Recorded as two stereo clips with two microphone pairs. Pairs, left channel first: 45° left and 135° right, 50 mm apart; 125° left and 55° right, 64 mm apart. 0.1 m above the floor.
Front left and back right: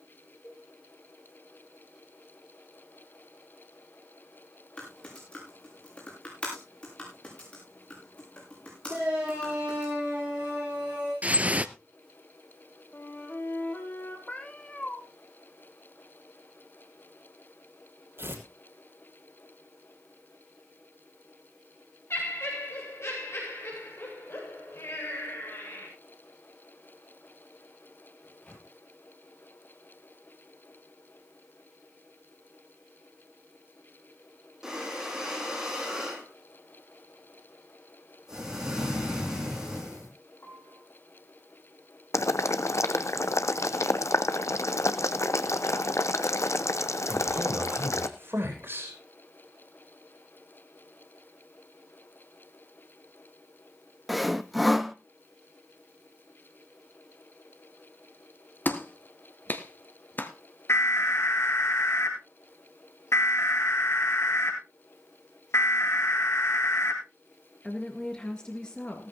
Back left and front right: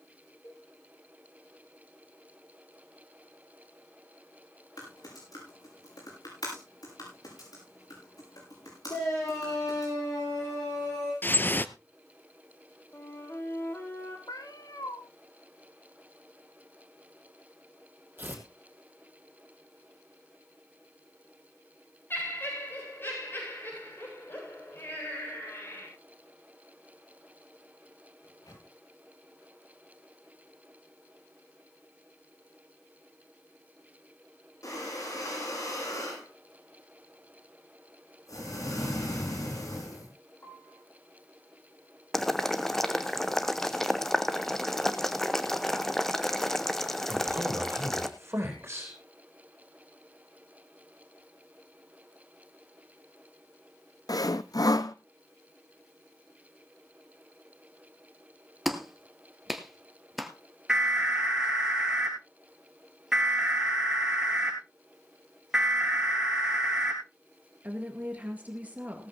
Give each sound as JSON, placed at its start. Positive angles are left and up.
{"t": 0.4, "sound": "a cowbell", "azimuth_deg": 85, "distance_m": 5.0}
{"t": 4.8, "sound": "typing on a keyboard", "azimuth_deg": 115, "distance_m": 6.5}
{"t": 8.9, "sound": "a shout", "azimuth_deg": 160, "distance_m": 5.0}
{"t": 11.2, "sound": "dripping", "azimuth_deg": 170, "distance_m": 0.7}
{"t": 12.9, "sound": "a flute", "azimuth_deg": 80, "distance_m": 2.5}
{"t": 14.3, "sound": "a cat meowing", "azimuth_deg": 115, "distance_m": 2.5}
{"t": 18.2, "sound": "tearing paper", "azimuth_deg": -115, "distance_m": 3.5}
{"t": 22.1, "sound": "laughter", "azimuth_deg": 75, "distance_m": 7.0}
{"t": 28.2, "sound": "a microwave", "azimuth_deg": 115, "distance_m": 9.0}
{"t": 34.6, "sound": "breathing", "azimuth_deg": 150, "distance_m": 4.5}
{"t": 40.4, "sound": "a piano", "azimuth_deg": 75, "distance_m": 5.5}
{"t": 42.1, "sound": "boiling", "azimuth_deg": 45, "distance_m": 0.9}
{"t": 47.1, "sound": "a man speaking", "azimuth_deg": -105, "distance_m": 4.5}
{"t": 54.1, "sound": "sawing", "azimuth_deg": 135, "distance_m": 0.7}
{"t": 58.6, "sound": "a clap", "azimuth_deg": 35, "distance_m": 1.2}
{"t": 60.7, "sound": "an alarm", "azimuth_deg": 30, "distance_m": 4.0}
{"t": 67.6, "sound": "a woman speaking", "azimuth_deg": -15, "distance_m": 1.9}